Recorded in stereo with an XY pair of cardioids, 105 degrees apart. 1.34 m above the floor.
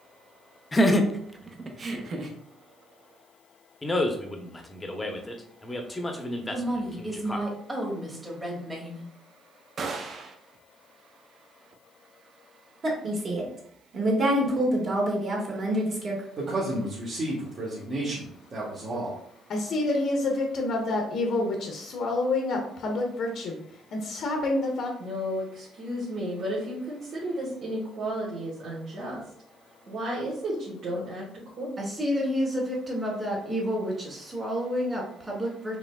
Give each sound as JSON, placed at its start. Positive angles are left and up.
{"t": 0.7, "sound": "laughter", "azimuth_deg": 25, "distance_m": 0.7}
{"t": 3.8, "sound": "a man speaking", "azimuth_deg": 20, "distance_m": 0.8}
{"t": 6.5, "sound": "a woman speaking", "azimuth_deg": -20, "distance_m": 1.5}
{"t": 9.8, "sound": "a gunshot", "azimuth_deg": -50, "distance_m": 0.6}
{"t": 12.8, "sound": "a woman speaking", "azimuth_deg": -45, "distance_m": 1.7}
{"t": 16.4, "sound": "a man speaking", "azimuth_deg": -40, "distance_m": 1.2}
{"t": 19.5, "sound": "a woman speaking", "azimuth_deg": 65, "distance_m": 0.9}
{"t": 25.0, "sound": "a woman speaking", "azimuth_deg": -65, "distance_m": 1.4}
{"t": 31.8, "sound": "a woman speaking", "azimuth_deg": -20, "distance_m": 1.9}